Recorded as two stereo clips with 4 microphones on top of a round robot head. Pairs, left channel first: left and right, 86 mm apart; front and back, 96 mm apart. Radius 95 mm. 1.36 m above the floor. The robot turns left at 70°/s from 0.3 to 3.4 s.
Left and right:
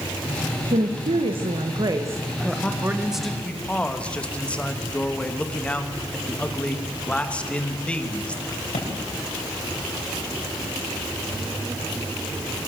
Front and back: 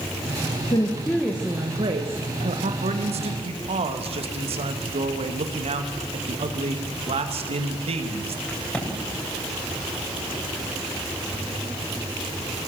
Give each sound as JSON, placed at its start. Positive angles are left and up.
{"t": 0.7, "sound": "a woman speaking", "azimuth_deg": -50, "distance_m": 1.4}
{"t": 2.8, "sound": "a man speaking", "azimuth_deg": -150, "distance_m": 2.5}
{"t": 8.5, "sound": "a crack", "azimuth_deg": 75, "distance_m": 6.5}